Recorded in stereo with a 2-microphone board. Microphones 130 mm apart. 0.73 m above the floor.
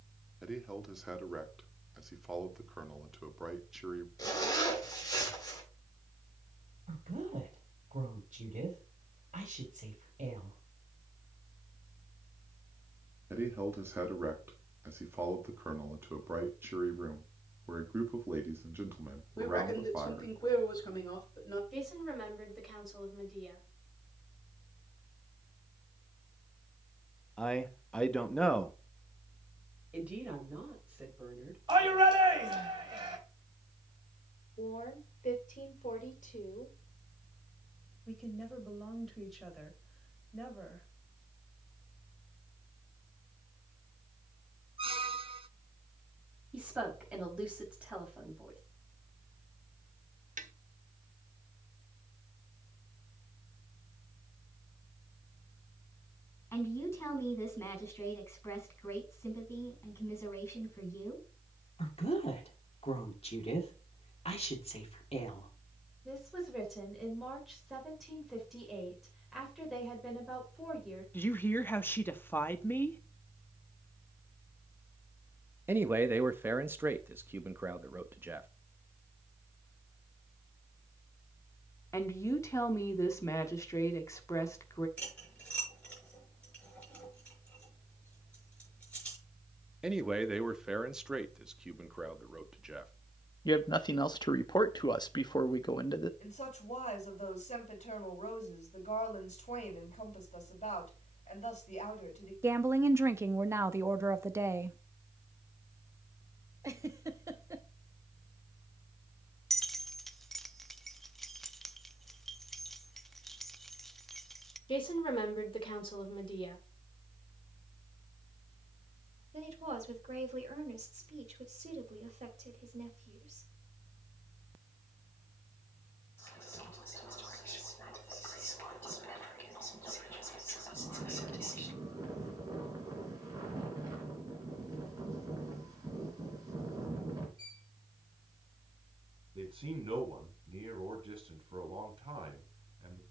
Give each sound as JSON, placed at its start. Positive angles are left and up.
{"t": 0.4, "sound": "a man speaking", "side_deg": 0, "distance_m": 1.3}
{"t": 4.2, "sound": "a zipper", "side_deg": 25, "distance_m": 4.0}
{"t": 6.9, "sound": "a woman speaking", "side_deg": -70, "distance_m": 2.0}
{"t": 13.3, "sound": "a man speaking", "side_deg": -20, "distance_m": 1.5}
{"t": 19.4, "sound": "a man speaking", "side_deg": 30, "distance_m": 4.0}
{"t": 21.7, "sound": "a woman speaking", "side_deg": 0, "distance_m": 4.0}
{"t": 27.4, "sound": "a man speaking", "side_deg": 5, "distance_m": 0.8}
{"t": 29.9, "sound": "a woman speaking", "side_deg": -10, "distance_m": 3.5}
{"t": 31.7, "sound": "a shout", "side_deg": -35, "distance_m": 3.0}
{"t": 34.6, "sound": "a woman speaking", "side_deg": 75, "distance_m": 2.5}
{"t": 38.1, "sound": "a woman speaking", "side_deg": 0, "distance_m": 3.5}
{"t": 44.8, "sound": "a squeak", "side_deg": -45, "distance_m": 0.5}
{"t": 46.5, "sound": "a woman speaking", "side_deg": -10, "distance_m": 5.0}
{"t": 50.4, "sound": "tapping", "side_deg": -75, "distance_m": 0.8}
{"t": 56.5, "sound": "a woman speaking", "side_deg": 20, "distance_m": 5.5}
{"t": 61.8, "sound": "a woman speaking", "side_deg": 50, "distance_m": 2.0}
{"t": 66.0, "sound": "a woman speaking", "side_deg": 0, "distance_m": 3.5}
{"t": 71.1, "sound": "a woman speaking", "side_deg": 15, "distance_m": 0.9}
{"t": 75.7, "sound": "a man speaking", "side_deg": -15, "distance_m": 0.6}
{"t": 81.9, "sound": "a woman speaking", "side_deg": 20, "distance_m": 1.4}
{"t": 85.0, "sound": "cutlery clinking", "side_deg": 10, "distance_m": 5.5}
{"t": 89.8, "sound": "a man speaking", "side_deg": -5, "distance_m": 0.9}
{"t": 93.5, "sound": "a man speaking", "side_deg": 35, "distance_m": 0.7}
{"t": 96.2, "sound": "a woman speaking", "side_deg": 65, "distance_m": 3.0}
{"t": 102.4, "sound": "a woman speaking", "side_deg": -20, "distance_m": 0.6}
{"t": 106.6, "sound": "a giggle", "side_deg": -25, "distance_m": 0.8}
{"t": 109.5, "sound": "keys jangling", "side_deg": 0, "distance_m": 0.5}
{"t": 114.7, "sound": "a woman speaking", "side_deg": 40, "distance_m": 2.5}
{"t": 119.3, "sound": "a woman speaking", "side_deg": -60, "distance_m": 2.0}
{"t": 126.2, "sound": "whispering", "side_deg": 15, "distance_m": 5.5}
{"t": 130.7, "sound": "snoring", "side_deg": -25, "distance_m": 3.0}
{"t": 137.4, "sound": "a violin", "side_deg": -45, "distance_m": 3.0}
{"t": 139.3, "sound": "a man speaking", "side_deg": -45, "distance_m": 3.5}